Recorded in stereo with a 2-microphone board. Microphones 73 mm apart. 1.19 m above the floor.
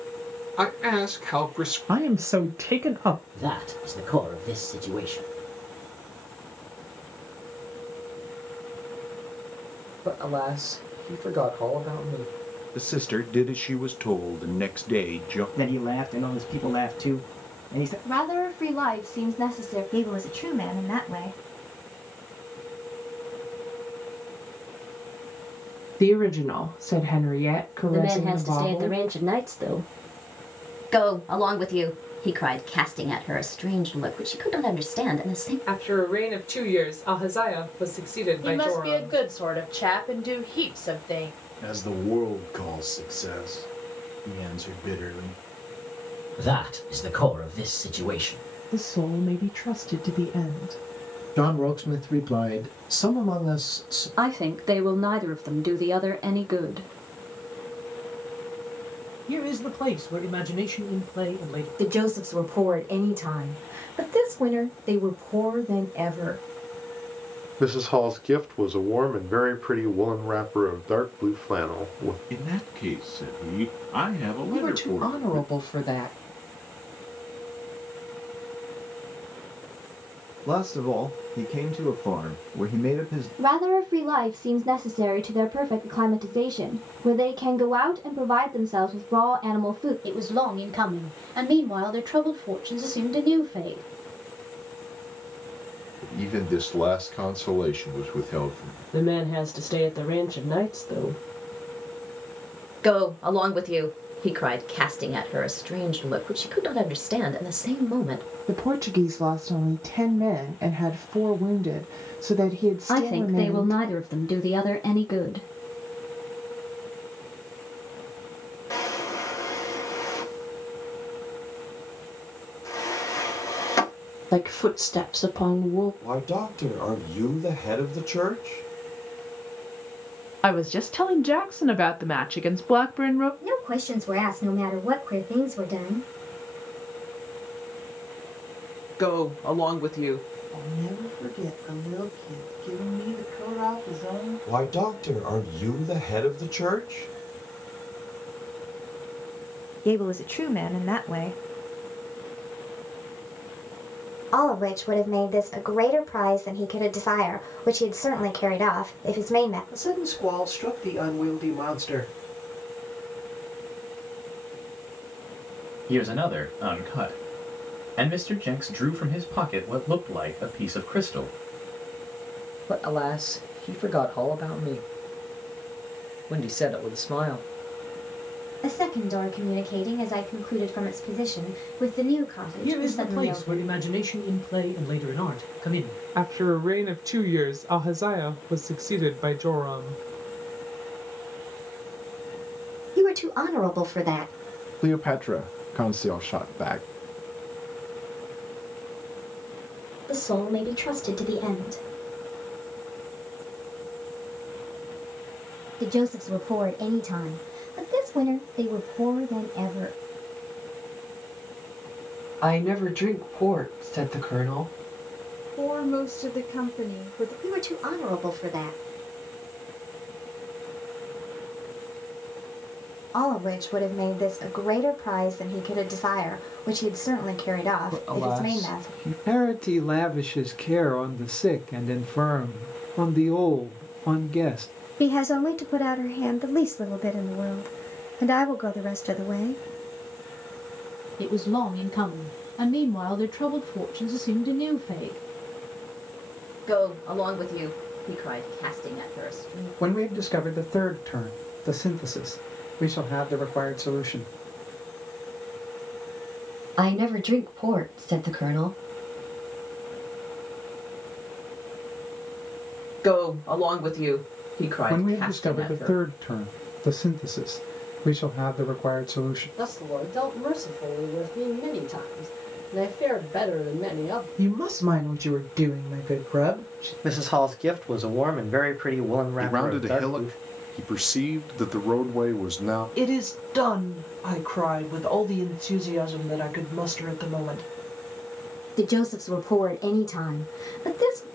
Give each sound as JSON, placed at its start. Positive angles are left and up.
{"t": 0.6, "sound": "a man speaking", "side_deg": -10, "distance_m": 0.9}
{"t": 1.9, "sound": "a woman speaking", "side_deg": -40, "distance_m": 0.5}
{"t": 3.4, "sound": "a man speaking", "side_deg": -25, "distance_m": 0.7}
{"t": 10.1, "sound": "a man speaking", "side_deg": -50, "distance_m": 1.0}
{"t": 12.8, "sound": "a man speaking", "side_deg": 20, "distance_m": 0.6}
{"t": 15.6, "sound": "a man speaking", "side_deg": 70, "distance_m": 1.3}
{"t": 18.1, "sound": "a woman speaking", "side_deg": 35, "distance_m": 1.3}
{"t": 19.9, "sound": "a woman speaking", "side_deg": 25, "distance_m": 1.8}
{"t": 26.0, "sound": "a woman speaking", "side_deg": 50, "distance_m": 1.0}
{"t": 27.9, "sound": "a woman speaking", "side_deg": -40, "distance_m": 0.7}
{"t": 30.9, "sound": "a woman speaking", "side_deg": 5, "distance_m": 1.0}
{"t": 35.7, "sound": "a woman speaking", "side_deg": 30, "distance_m": 1.6}
{"t": 38.4, "sound": "a woman speaking", "side_deg": 80, "distance_m": 1.5}
{"t": 41.6, "sound": "a man speaking", "side_deg": 70, "distance_m": 1.1}
{"t": 46.4, "sound": "a man speaking", "side_deg": 25, "distance_m": 1.6}
{"t": 48.7, "sound": "a woman speaking", "side_deg": 65, "distance_m": 0.9}
{"t": 51.4, "sound": "a man speaking", "side_deg": 75, "distance_m": 1.6}
{"t": 54.2, "sound": "a woman speaking", "side_deg": -55, "distance_m": 0.7}
{"t": 59.3, "sound": "a man speaking", "side_deg": 75, "distance_m": 1.6}
{"t": 61.8, "sound": "a woman speaking", "side_deg": -30, "distance_m": 0.9}
{"t": 67.6, "sound": "a man speaking", "side_deg": -10, "distance_m": 0.6}
{"t": 72.3, "sound": "a man speaking", "side_deg": 0, "distance_m": 1.3}
{"t": 74.5, "sound": "a woman speaking", "side_deg": 85, "distance_m": 1.1}
{"t": 80.5, "sound": "a man speaking", "side_deg": 5, "distance_m": 0.6}
{"t": 83.4, "sound": "a woman speaking", "side_deg": -80, "distance_m": 0.5}
{"t": 90.0, "sound": "a woman speaking", "side_deg": -70, "distance_m": 1.0}
{"t": 96.0, "sound": "a man speaking", "side_deg": 15, "distance_m": 1.0}
{"t": 98.9, "sound": "a woman speaking", "side_deg": 55, "distance_m": 0.8}
{"t": 102.8, "sound": "a woman speaking", "side_deg": -10, "distance_m": 1.0}
{"t": 108.5, "sound": "a woman speaking", "side_deg": -45, "distance_m": 0.6}
{"t": 112.9, "sound": "a woman speaking", "side_deg": 60, "distance_m": 0.6}
{"t": 118.7, "sound": "a drawer", "side_deg": 50, "distance_m": 0.6}
{"t": 124.3, "sound": "a woman speaking", "side_deg": 55, "distance_m": 1.2}
{"t": 126.0, "sound": "a man speaking", "side_deg": 45, "distance_m": 1.3}
{"t": 130.4, "sound": "a woman speaking", "side_deg": 15, "distance_m": 0.5}
{"t": 133.4, "sound": "a woman speaking", "side_deg": -30, "distance_m": 1.0}
{"t": 139.0, "sound": "a woman speaking", "side_deg": 50, "distance_m": 0.7}
{"t": 140.5, "sound": "a woman speaking", "side_deg": 35, "distance_m": 1.6}
{"t": 144.5, "sound": "a man speaking", "side_deg": 60, "distance_m": 1.5}
{"t": 149.8, "sound": "a woman speaking", "side_deg": 30, "distance_m": 0.6}
{"t": 154.3, "sound": "a woman speaking", "side_deg": 45, "distance_m": 0.9}
{"t": 159.7, "sound": "a man speaking", "side_deg": 35, "distance_m": 1.7}
{"t": 165.9, "sound": "a man speaking", "side_deg": -30, "distance_m": 1.0}
{"t": 172.7, "sound": "a man speaking", "side_deg": 10, "distance_m": 0.8}
{"t": 178.6, "sound": "a woman speaking", "side_deg": 55, "distance_m": 1.5}
{"t": 182.6, "sound": "a man speaking", "side_deg": 65, "distance_m": 1.0}
{"t": 186.2, "sound": "a woman speaking", "side_deg": -55, "distance_m": 0.5}
{"t": 193.0, "sound": "a woman speaking", "side_deg": -50, "distance_m": 0.9}
{"t": 194.8, "sound": "a man speaking", "side_deg": 15, "distance_m": 0.5}
{"t": 200.1, "sound": "a woman speaking", "side_deg": 70, "distance_m": 1.4}
{"t": 205.8, "sound": "a woman speaking", "side_deg": -60, "distance_m": 0.9}
{"t": 212.4, "sound": "a woman speaking", "side_deg": 30, "distance_m": 1.7}
{"t": 215.6, "sound": "a woman speaking", "side_deg": 45, "distance_m": 0.7}
{"t": 217.4, "sound": "a woman speaking", "side_deg": -60, "distance_m": 0.9}
{"t": 223.1, "sound": "a woman speaking", "side_deg": 60, "distance_m": 1.1}
{"t": 227.9, "sound": "a man speaking", "side_deg": -10, "distance_m": 1.1}
{"t": 229.3, "sound": "a man speaking", "side_deg": 10, "distance_m": 0.6}
{"t": 235.0, "sound": "a woman speaking", "side_deg": 35, "distance_m": 0.6}
{"t": 241.2, "sound": "a woman speaking", "side_deg": 75, "distance_m": 1.3}
{"t": 246.7, "sound": "a woman speaking", "side_deg": 60, "distance_m": 1.1}
{"t": 249.8, "sound": "a man speaking", "side_deg": 50, "distance_m": 1.3}
{"t": 256.8, "sound": "a woman speaking", "side_deg": -75, "distance_m": 0.8}
{"t": 263.0, "sound": "a woman speaking", "side_deg": 45, "distance_m": 1.4}
{"t": 264.9, "sound": "a man speaking", "side_deg": 80, "distance_m": 1.0}
{"t": 269.6, "sound": "a man speaking", "side_deg": 75, "distance_m": 1.4}
{"t": 274.4, "sound": "a woman speaking", "side_deg": -45, "distance_m": 1.1}
{"t": 277.0, "sound": "a man speaking", "side_deg": -10, "distance_m": 0.9}
{"t": 279.4, "sound": "a man speaking", "side_deg": -5, "distance_m": 0.6}
{"t": 283.0, "sound": "a woman speaking", "side_deg": 20, "distance_m": 1.4}
{"t": 288.8, "sound": "a woman speaking", "side_deg": 55, "distance_m": 0.9}